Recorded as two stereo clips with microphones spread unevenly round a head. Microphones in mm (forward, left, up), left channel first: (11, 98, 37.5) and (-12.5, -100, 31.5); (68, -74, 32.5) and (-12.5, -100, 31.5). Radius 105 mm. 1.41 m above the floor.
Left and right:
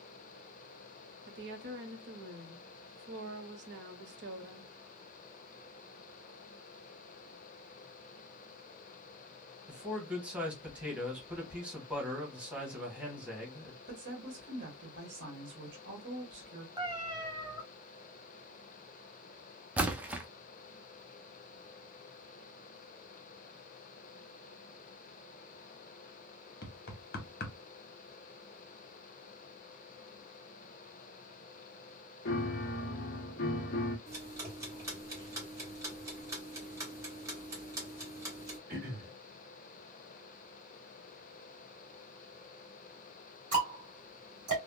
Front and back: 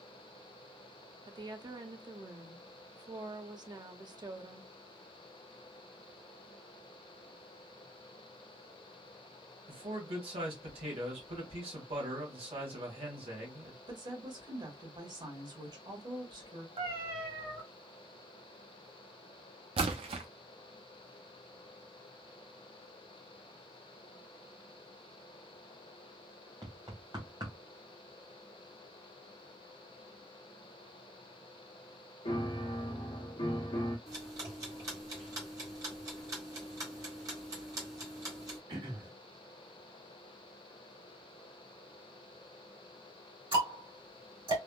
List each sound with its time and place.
1.3 s a woman speaking: 125° right, 0.9 m
9.7 s a man speaking: straight behind, 1.4 m
13.9 s a woman speaking: 130° right, 1.5 m
16.8 s a cat meowing: 165° right, 1.9 m
19.8 s a splash: straight behind, 0.5 m
26.6 s knocking: 125° left, 0.7 m
32.2 s a piano: 45° left, 0.8 m
34.1 s ticking: 165° right, 1.0 m
38.7 s throat clearing: 140° right, 1.7 m
43.5 s ticking: 150° right, 1.9 m